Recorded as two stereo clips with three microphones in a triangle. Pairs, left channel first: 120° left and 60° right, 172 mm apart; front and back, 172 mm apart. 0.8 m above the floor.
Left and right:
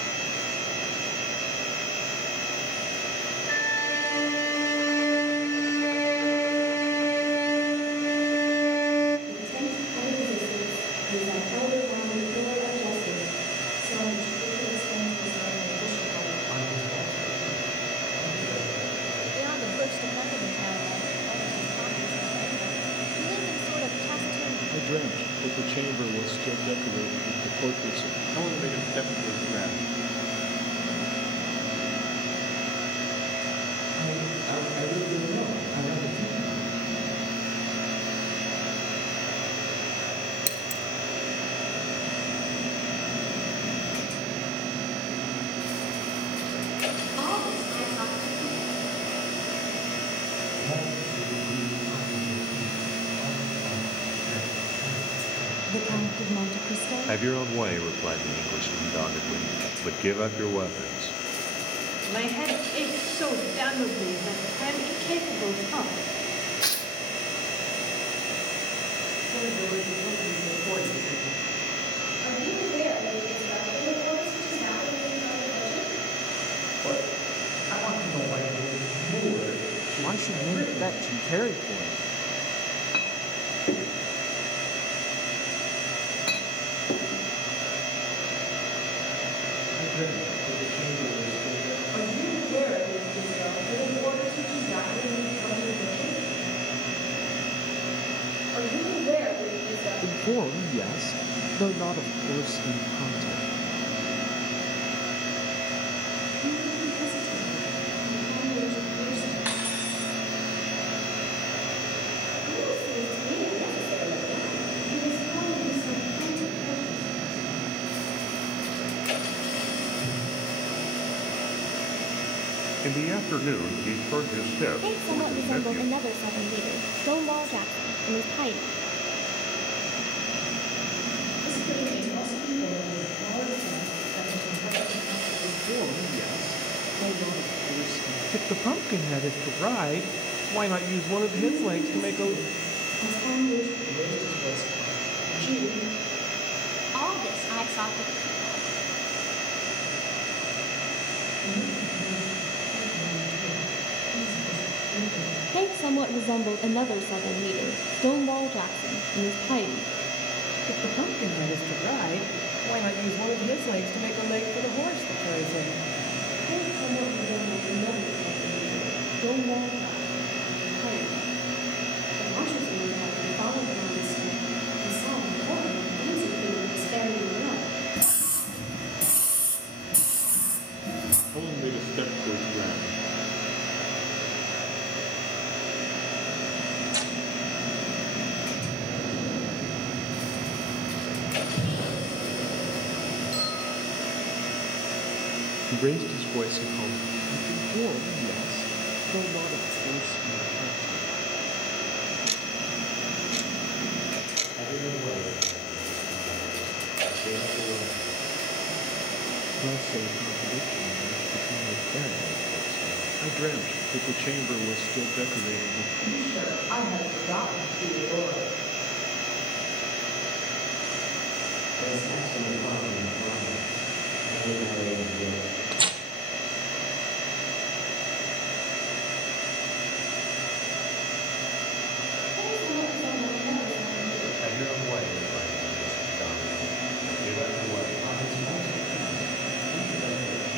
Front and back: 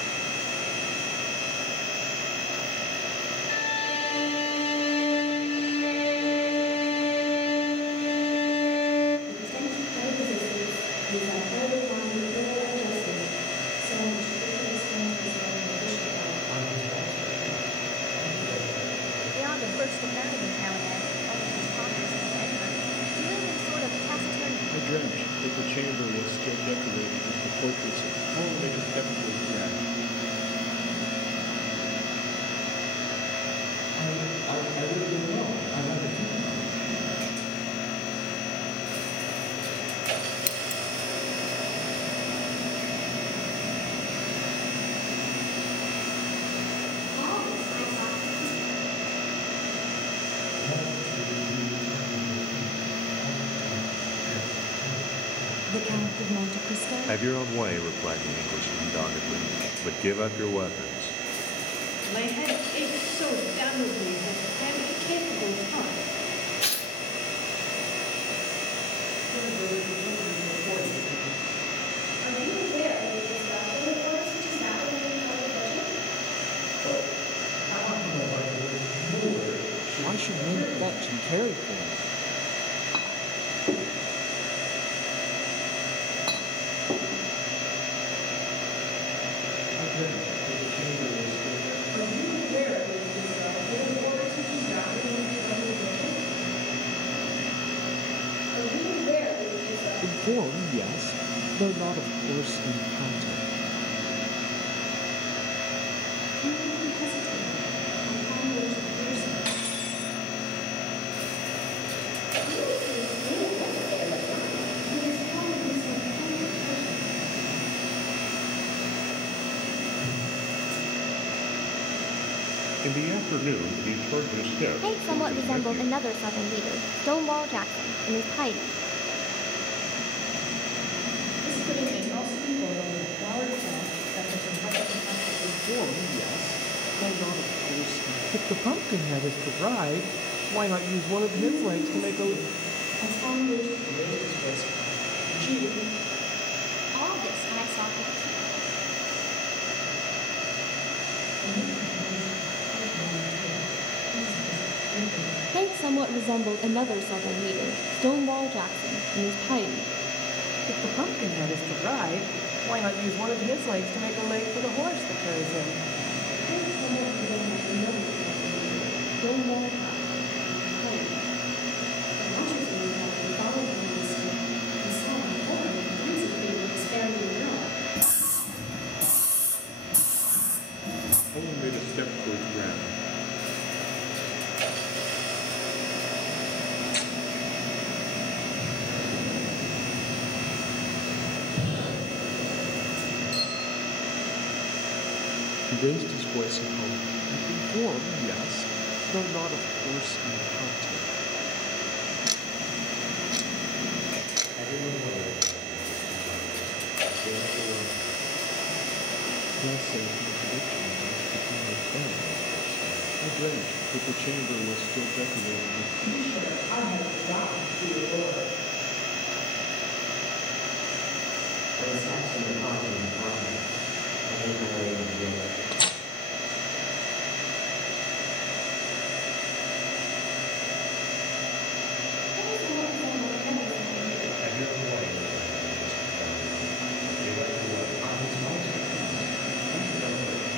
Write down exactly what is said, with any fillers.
The chamber was still decorated with the portraits of how long they could definitely grab. I, I, I really don't know. I have to think about it. All this nice opportunity. The Count of Monte Cristo? Have your own way, replied the Englishman doggedly, but give up your weapons. My head aches so damnably that I'm incapable of thought. One of the reports. Are you aware of the instructor reports which is happening on the budget? But I want to know why you would. Why should men fetch and carry for him? Informed, yes, though not, of course, in contact. You really hesitate. I find it piercing. You seem really necessary of that. It is probably some kind of pressure. In the afternoon, he turned his steps. Hank somewhat resembled another Southern leader, Stonewall Jackson, in his piety. If the Pumpkinhead is to ride, why not use one of his legs to make a... All this I saw first. Hank somewhat resembled another Southern leader, Stonewall Jackson, in his piety. If the Pumpkinhead is to ride, why not use one of his legs to make a leg for the horse that carries him? Hank somewhat resembled another Southern leader, Stonewall Jackson, in his piety. The Washington had been followed by this man and saw the horror of physically sparing the world. Helen made a step towards Graham. He raised his voice and called, informed, yes, though not of course in contact. Plus a contradiction between the friends. I dreamt that the chamber was still decorated with... Sure, I had forgotten to the Lord. There's actually a problem in progress. I think I already did.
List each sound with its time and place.
3.5 s a violin: 45° left, 0.7 m
9.3 s a woman speaking: 35° right, 7.5 m
13.8 s a woman speaking: 20° left, 8 m
16.5 s a man speaking: 130° right, 7.5 m
19.4 s a woman speaking: 110° right, 1.2 m
24.7 s a man speaking: 10° right, 0.8 m
28.3 s a man speaking: 160° right, 1.6 m
34.0 s a man speaking: 45° right, 5.5 m
40.5 s scissors: 15° left, 1.2 m
47.2 s a woman speaking: 25° left, 3.5 m
50.6 s a man speaking: 5° left, 5 m
55.7 s a woman speaking: 165° left, 1.1 m
57.1 s a man speaking: 50° left, 0.6 m
62.1 s a woman speaking: 35° left, 2.5 m
66.6 s tearing paper: 50° left, 1.2 m
69.3 s a man speaking: 155° right, 6.5 m
72.2 s a woman speaking: 150° left, 8.5 m
76.8 s a man speaking: 45° left, 7.5 m
80.0 s a man speaking: straight behind, 0.7 m
82.9 s a clink: 120° left, 0.6 m
89.8 s a man speaking: 140° right, 6 m
91.9 s a woman speaking: straight behind, 7.5 m
98.5 s a woman speaking: 15° left, 3.5 m
100.0 s a man speaking: 170° left, 0.5 m
106.4 s a woman speaking: 50° right, 3.5 m
109.5 s cutlery clinking: 140° right, 3.5 m
112.3 s a woman speaking: 50° right, 4 m
114.9 s a woman speaking: 65° left, 7.5 m
120.0 s a whoosh: 140° left, 3 m
122.8 s a man speaking: 170° right, 0.9 m
124.8 s a woman speaking: 80° right, 0.6 m
131.4 s a woman speaking: 95° left, 5 m
135.4 s a man speaking: 50° right, 1.2 m
138.3 s a man speaking: 165° right, 0.7 m
141.3 s a woman speaking: 95° left, 7.5 m
143.9 s a man speaking: 15° right, 3.5 m
146.9 s a woman speaking: 145° right, 1.8 m
151.4 s a man speaking: 110° left, 3.5 m
155.5 s a woman speaking: 145° left, 0.7 m
160.7 s a man speaking: 105° left, 1.3 m
166.5 s a woman speaking: 20° right, 2.5 m
172.2 s a woman speaking: 15° right, 4 m
178.0 s a scream: 115° left, 1.4 m
181.3 s a man speaking: 5° right, 1.4 m
186.8 s tearing paper: 10° left, 0.9 m
188.6 s breathing: 155° left, 8 m
193.3 s a bell: 50° left, 8.5 m
195.7 s a man speaking: 15° left, 0.7 m
197.5 s a man speaking: 90° right, 0.7 m
202.3 s ticking: 110° right, 0.7 m
204.6 s a man speaking: 155° left, 3 m
209.6 s a man speaking: 20° left, 0.8 m
213.2 s a man speaking: 30° left, 0.7 m
216.0 s a woman speaking: 45° left, 7 m
221.8 s a man speaking: 80° left, 7 m
225.7 s tearing paper: 30° right, 0.9 m
232.4 s a woman speaking: 30° right, 7.5 m
234.4 s a man speaking: 165° right, 3.5 m
238.0 s a man speaking: 95° right, 7.5 m